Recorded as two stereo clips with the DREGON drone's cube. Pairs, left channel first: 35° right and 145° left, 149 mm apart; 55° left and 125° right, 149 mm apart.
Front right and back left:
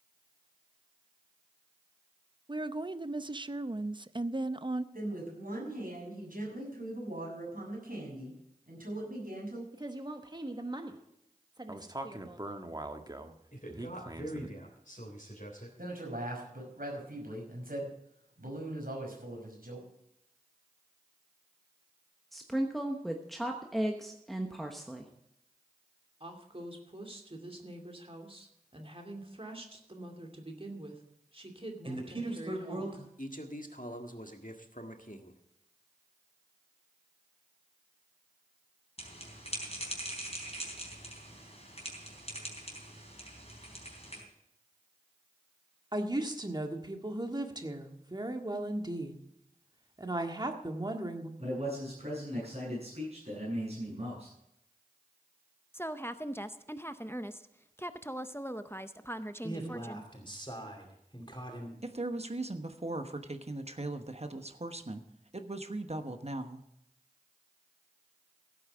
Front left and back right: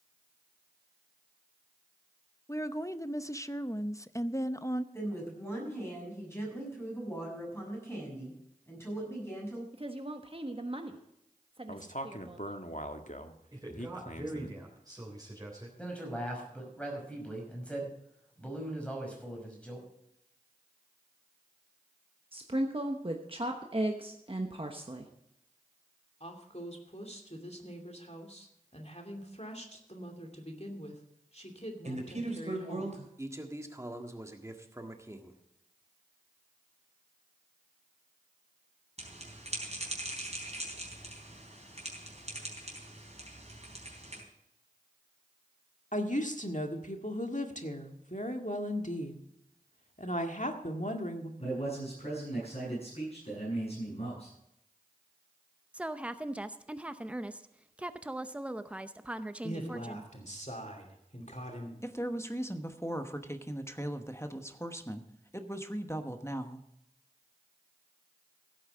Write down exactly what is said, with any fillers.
We are going to Missus Sherwin's and then on because you won't pay me the money, said I was Missus talking to Beerbold. Byrne a while ago, and he claims that Sprinkle with chopped eggs and parsley. In the Petersburg world, each of these columns was a gift from a king. I used to know the people who lived here very well indeed, and I have been wondering. But it was his present excited speech that amazed me most. So, half in jest and half in earnest, Capitola soliloquized upon her change of fortune. He had laughed and sighed and caught him. If there was reason before for taking the trail of the Headless Horseman, it was redoubled now.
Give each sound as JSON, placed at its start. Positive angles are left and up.
{"t": 2.5, "sound": "a woman speaking", "azimuth_deg": 110, "distance_m": 0.6}
{"t": 4.9, "sound": "a woman speaking", "azimuth_deg": 130, "distance_m": 6.5}
{"t": 9.7, "sound": "a woman speaking", "azimuth_deg": -160, "distance_m": 1.3}
{"t": 11.7, "sound": "a man speaking", "azimuth_deg": 85, "distance_m": 1.3}
{"t": 13.5, "sound": "a man speaking", "azimuth_deg": -60, "distance_m": 3.0}
{"t": 15.8, "sound": "a man speaking", "azimuth_deg": 140, "distance_m": 5.5}
{"t": 22.3, "sound": "a woman speaking", "azimuth_deg": -125, "distance_m": 1.1}
{"t": 26.2, "sound": "a woman speaking", "azimuth_deg": 95, "distance_m": 2.5}
{"t": 31.9, "sound": "a man speaking", "azimuth_deg": -165, "distance_m": 4.0}
{"t": 33.2, "sound": "a man speaking", "azimuth_deg": -55, "distance_m": 1.6}
{"t": 39.0, "sound": "a bell", "azimuth_deg": -80, "distance_m": 3.5}
{"t": 45.9, "sound": "a woman speaking", "azimuth_deg": 85, "distance_m": 1.6}
{"t": 51.4, "sound": "a man speaking", "azimuth_deg": 100, "distance_m": 8.5}
{"t": 55.7, "sound": "a woman speaking", "azimuth_deg": -60, "distance_m": 0.6}
{"t": 59.4, "sound": "a man speaking", "azimuth_deg": 20, "distance_m": 2.5}
{"t": 61.8, "sound": "a woman speaking", "azimuth_deg": 120, "distance_m": 1.1}